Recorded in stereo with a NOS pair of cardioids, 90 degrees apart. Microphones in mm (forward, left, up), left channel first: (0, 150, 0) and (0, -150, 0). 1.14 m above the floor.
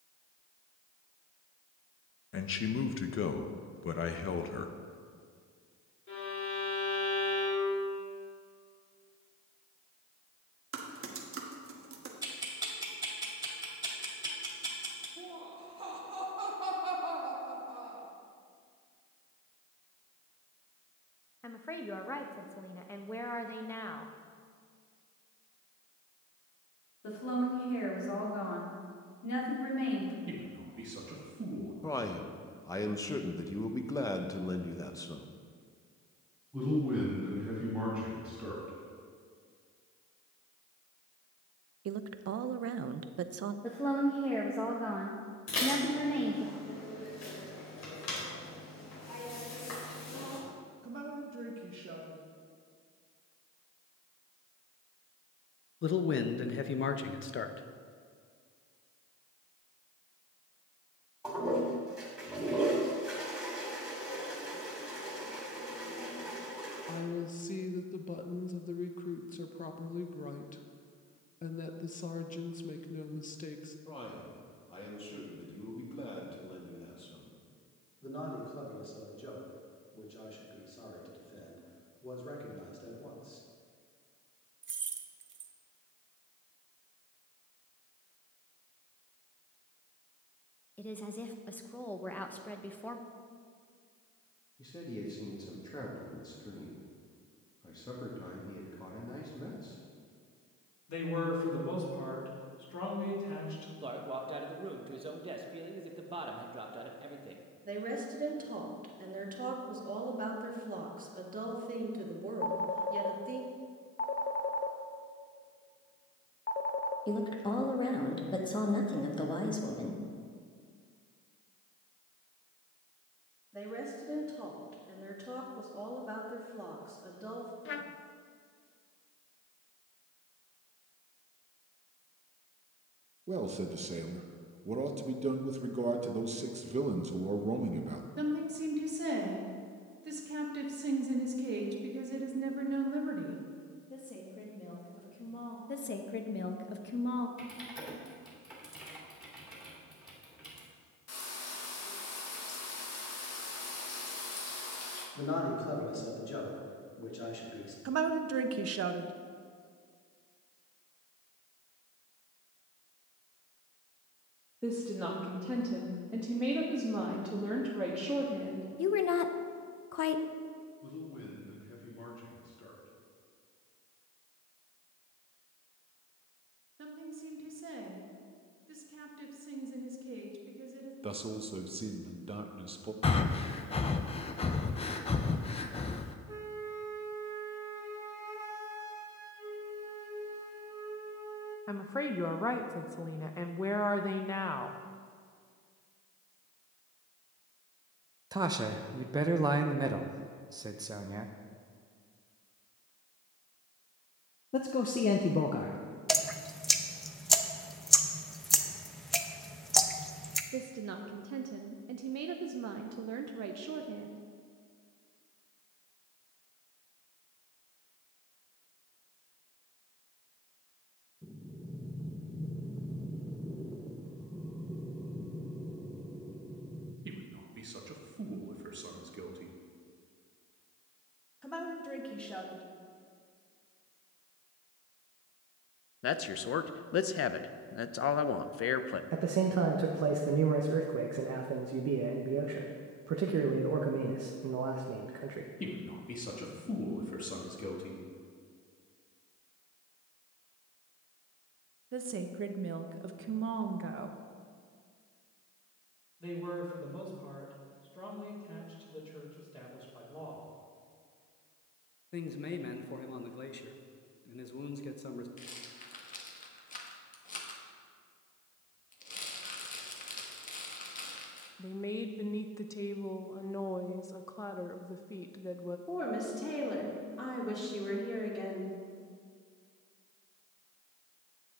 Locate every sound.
2.3 s a man speaking: 45° left, 0.8 m
6.1 s a violin: 40° left, 3 m
10.7 s typing on a keyboard: 45° right, 1.3 m
12.2 s ticking: 10° right, 2.5 m
15.2 s laughter: 15° right, 1.9 m
21.4 s a woman speaking: 10° left, 1.0 m
27.0 s a woman speaking: 65° left, 2.5 m
30.3 s a man speaking: 40° right, 1.8 m
31.8 s a man speaking: 10° left, 0.9 m
36.5 s a man speaking: 5° right, 2.5 m
41.9 s a woman speaking: 55° right, 0.6 m
43.6 s a woman speaking: 5° left, 1.1 m
45.5 s dishes clattering: 60° left, 3.5 m
50.8 s a woman speaking: 40° right, 1.2 m
55.8 s a man speaking: 40° left, 0.7 m
61.2 s a toilet flushing: 5° right, 2.5 m
66.9 s a woman speaking: 25° left, 0.8 m
73.8 s a man speaking: 20° left, 2 m
78.0 s a man speaking: 20° left, 3 m
84.6 s keys jangling: 40° right, 0.7 m
90.8 s a woman speaking: 5° left, 0.9 m
94.6 s a man speaking: 15° left, 1.6 m
100.9 s a man speaking: 65° left, 2.5 m
103.8 s a man speaking: 20° right, 1.1 m
107.7 s a woman speaking: 25° right, 1.6 m
112.4 s a phone ringing: 30° left, 0.7 m
117.1 s a woman speaking: 15° left, 1.5 m
123.5 s a woman speaking: 5° left, 2.5 m
127.7 s a trumpet: 45° left, 0.5 m
133.3 s a man speaking: 20° right, 0.8 m
138.2 s a woman speaking: 35° right, 1.7 m
143.9 s a woman speaking: 25° left, 2 m
145.7 s a woman speaking: 35° left, 1.0 m
147.4 s typing on a keyboard: straight ahead, 2.5 m
151.1 s frying: 60° left, 1.7 m
155.2 s a man speaking: 65° left, 2.5 m
157.8 s a woman speaking: 50° right, 0.8 m
164.6 s a woman speaking: 5° right, 1.4 m
168.8 s a woman speaking: 60° left, 0.8 m
170.8 s a man speaking: 55° left, 2.5 m
176.8 s a woman speaking: 40° right, 1.5 m
181.0 s a man speaking: 20° right, 0.9 m
183.0 s breathing: 20° left, 0.6 m
186.3 s a flute: 10° right, 1.3 m
191.7 s a woman speaking: 10° left, 0.6 m
198.3 s a man speaking: 15° right, 0.6 m
204.5 s a man speaking: 30° left, 0.6 m
206.1 s dripping: straight ahead, 0.6 m
210.5 s a woman speaking: 60° right, 0.6 m
221.2 s breathing: straight ahead, 0.6 m
227.1 s a man speaking: 40° right, 1.4 m
231.4 s a woman speaking: 5° left, 1.8 m
236.0 s a man speaking: 50° left, 0.6 m
239.1 s a man speaking: 55° right, 0.8 m
245.6 s a man speaking: 25° left, 1.5 m
251.9 s a woman speaking: 45° right, 0.8 m
256.2 s a man speaking: 15° left, 2.5 m
262.1 s a man speaking: 35° left, 0.9 m
265.4 s a rattle: 25° left, 1.2 m
271.6 s a woman speaking: 10° left, 0.7 m
275.9 s a woman speaking: 10° left, 2.5 m